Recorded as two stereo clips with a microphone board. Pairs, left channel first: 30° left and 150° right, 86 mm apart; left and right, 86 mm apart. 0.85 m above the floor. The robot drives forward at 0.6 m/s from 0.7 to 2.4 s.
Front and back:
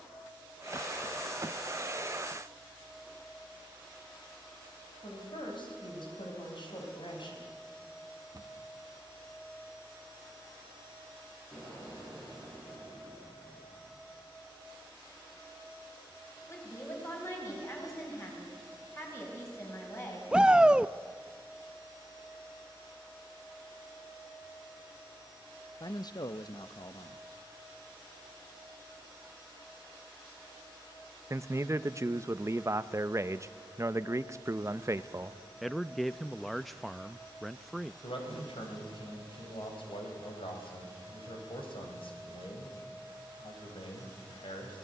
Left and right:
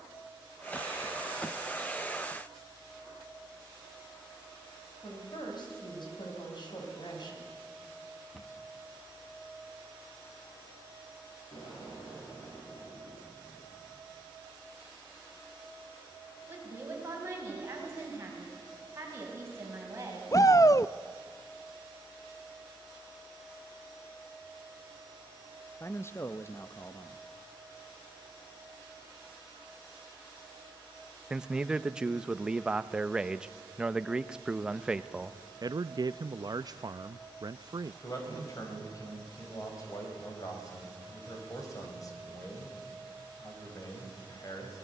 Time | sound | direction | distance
5.0 | a woman speaking | 55° left | 5.5 m
8.3 | a cupboard door | 175° left | 1.4 m
11.5 | an explosion | 95° left | 9 m
16.5 | a woman speaking | 30° right | 6 m
20.3 | a shout | 130° left | 0.6 m
25.8 | a man speaking | 40° left | 0.8 m
31.3 | a man speaking | 165° right | 0.7 m
35.6 | a man speaking | 60° right | 0.5 m
38.0 | a man speaking | 40° left | 5 m